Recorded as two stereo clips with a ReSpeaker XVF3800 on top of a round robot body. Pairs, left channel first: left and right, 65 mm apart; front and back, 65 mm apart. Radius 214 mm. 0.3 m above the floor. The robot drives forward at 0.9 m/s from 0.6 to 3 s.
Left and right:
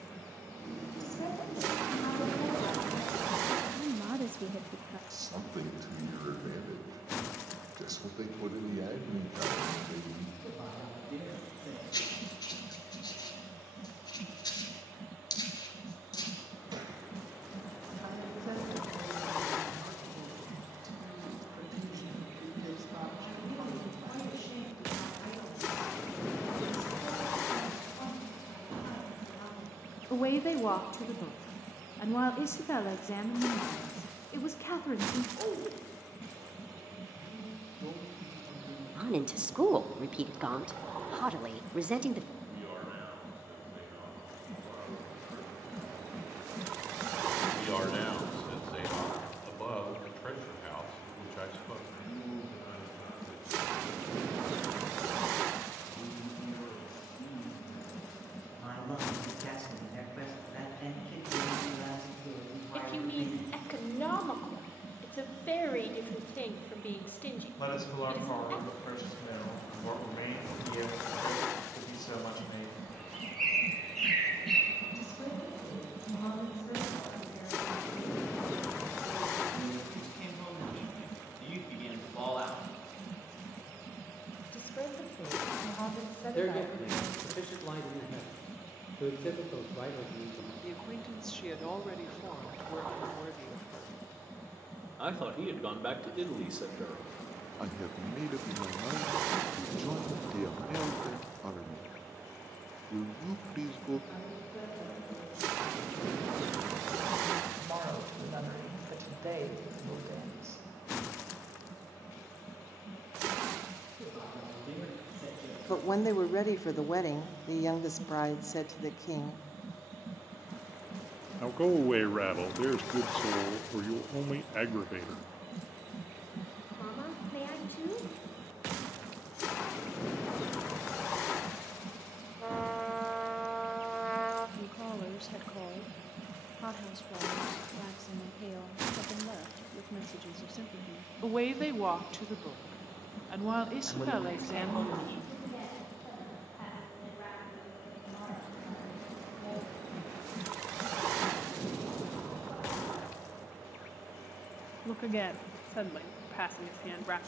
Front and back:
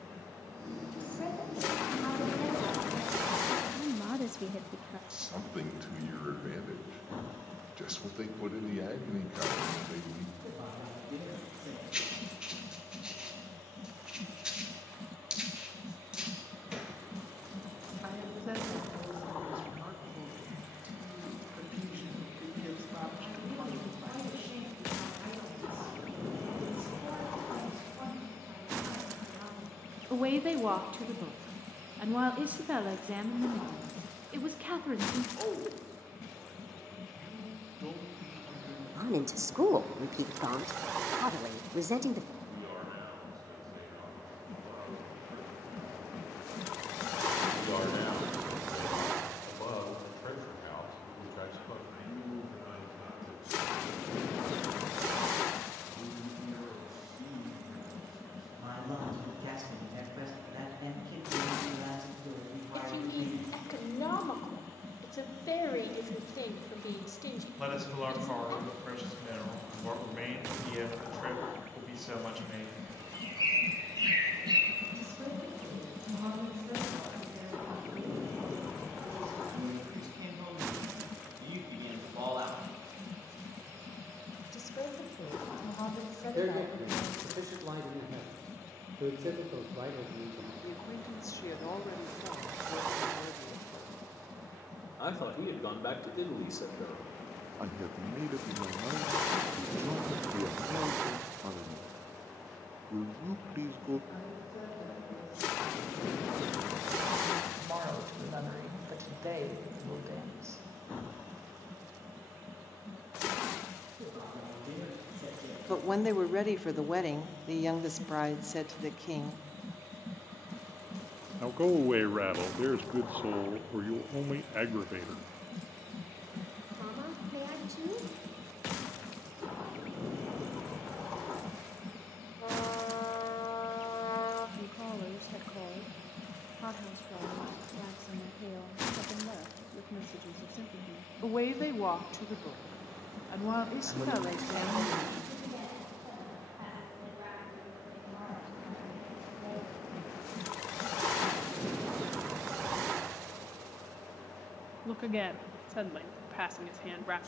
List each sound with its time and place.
1.0 s a woman speaking: 70° left, 5 m; by 3.6 s 90° left, 4.5 m
3.7 s a woman speaking: 110° right, 1.0 m
5.1 s a man speaking: 105° right, 3 m
10.4 s a man speaking: 165° right, 4.5 m
11.9 s writing: 100° left, 2.5 m
16.7 s a gunshot: 100° right, 2.5 m
18.0 s a woman speaking: 120° right, 5 m
23.2 s a woman speaking: 115° left, 7 m
30.1 s a woman speaking: 120° left, 1.5 m
35.4 s a man speaking: 90° right, 3 m
39.0 s a woman speaking: 160° right, 1.2 m
42.4 s a man speaking: 155° right, 5.5 m
47.5 s a man speaking: 15° left, 4 m
51.9 s a man speaking: 95° left, 8 m
58.6 s a man speaking: 160° left, 8 m
62.7 s a woman speaking: 30° left, 3 m
67.6 s a man speaking: 90° left, 3.5 m
72.9 s a bird: 175° left, 3.5 m
75.0 s a woman speaking: 130° left, 6 m
79.5 s a man speaking: 170° left, 6 m
84.5 s a woman speaking: 25° left, 3 m
86.3 s a man speaking: 160° left, 2 m
90.6 s a woman speaking: 10° left, 1.8 m
95.0 s a man speaking: 15° right, 2.5 m
97.6 s a man speaking: 170° right, 1.4 m
104.1 s a woman speaking: 30° left, 5 m
107.6 s a woman speaking: 135° right, 3 m
114.0 s a man speaking: straight behind, 7 m
115.7 s a woman speaking: 90° left, 1.3 m
121.4 s a man speaking: 175° left, 1.0 m
126.8 s a woman speaking: 150° left, 2.5 m
132.4 s a trumpet: straight ahead, 0.8 m
134.6 s a woman speaking: 5° left, 1.5 m
141.2 s a woman speaking: 10° right, 1.6 m
143.9 s a man speaking: 145° left, 3.5 m
145.3 s a woman speaking: 150° left, 5 m
148.1 s a woman speaking: 115° left, 9 m
154.8 s a woman speaking: 115° left, 1.1 m